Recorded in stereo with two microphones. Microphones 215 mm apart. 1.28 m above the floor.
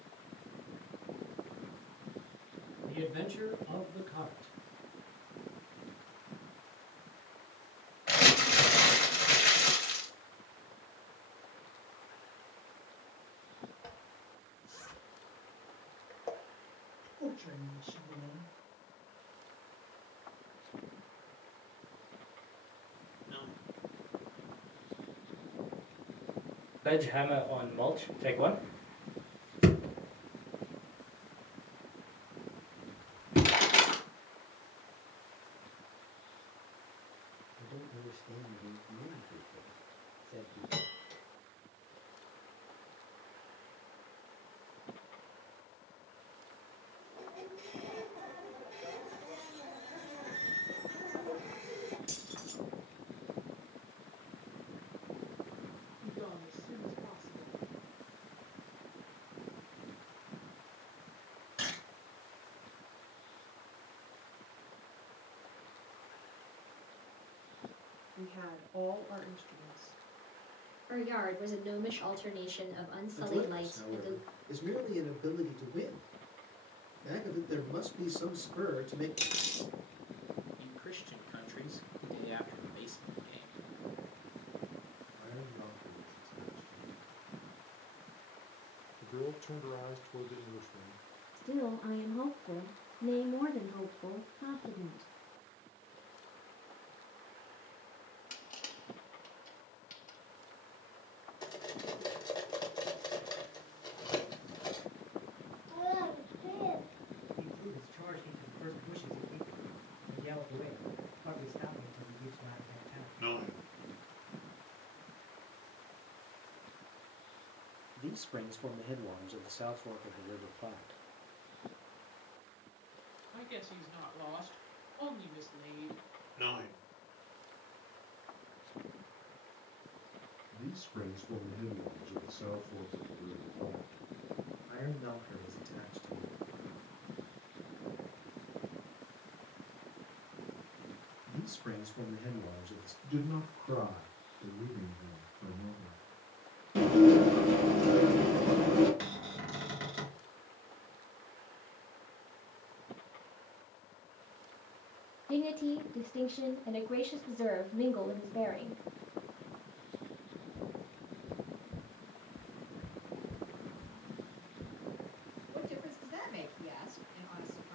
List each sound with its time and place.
2.9 s a man speaking: 85° right, 2.5 m
8.1 s crumpling: 45° left (ahead or behind), 1.1 m
13.8 s a zipper: 15° left (ahead or behind), 0.8 m
17.0 s a woman speaking: 65° right (ahead or behind), 1.5 m
23.3 s a man speaking: 80° right, 2 m
26.9 s hammering: 65° right (ahead or behind), 2.5 m
33.4 s a pop: 35° left (ahead or behind), 0.9 m
37.6 s a man speaking: 70° right (ahead or behind), 1.5 m
40.7 s a bell: 55° right (ahead or behind), 1.2 m
47.0 s a squeak: 30° right (ahead or behind), 0.6 m
52.1 s keys jangling: 75° right (ahead or behind), 1.6 m
56.0 s a woman speaking: 85° right, 2 m
61.6 s a camera shutter: 75° right (ahead or behind), 2.5 m
68.2 s a woman speaking: 85° right, 1.2 m
70.9 s a woman speaking: 80° right, 1.9 m
73.2 s a man speaking: 70° right (ahead or behind), 1.5 m
79.2 s cutlery clinking: 35° left (ahead or behind), 0.7 m
80.6 s a man speaking: 70° left (ahead or behind), 0.7 m
85.2 s a man speaking: 85° right, 1.5 m
89.0 s a man speaking: 30° left (ahead or behind), 0.5 m
91.4 s a woman speaking: 35° left (ahead or behind), 0.7 m
98.3 s crushing: 40° left (ahead or behind), 0.6 m
101.4 s cutlery clinking: 20° left (ahead or behind), 0.5 m
105.7 s a child speaking: 30° right (ahead or behind), 1.1 m
107.4 s a man speaking: 70° right (ahead or behind), 2.5 m
113.2 s a man speaking: 70° right (ahead or behind), 1.6 m
118.0 s a man speaking: 25° right (ahead or behind), 0.5 m
123.3 s a woman speaking: 60° right (ahead or behind), 1.3 m
126.4 s a man speaking: 50° right (ahead or behind), 1.1 m
130.5 s a man speaking: 85° right, 2 m
134.7 s a man speaking: 70° left (ahead or behind), 0.8 m
141.3 s a man speaking: 70° left (ahead or behind), 1.1 m
143.0 s a man speaking: 85° right, 1.4 m
146.8 s dishes clattering: 65° right (ahead or behind), 1.6 m
149.0 s a cupboard door: 70° right (ahead or behind), 0.9 m
155.3 s a woman speaking: 10° left (ahead or behind), 0.7 m
160.6 s tapping: 30° left (ahead or behind), 1.3 m
165.5 s a woman speaking: 70° right (ahead or behind), 2 m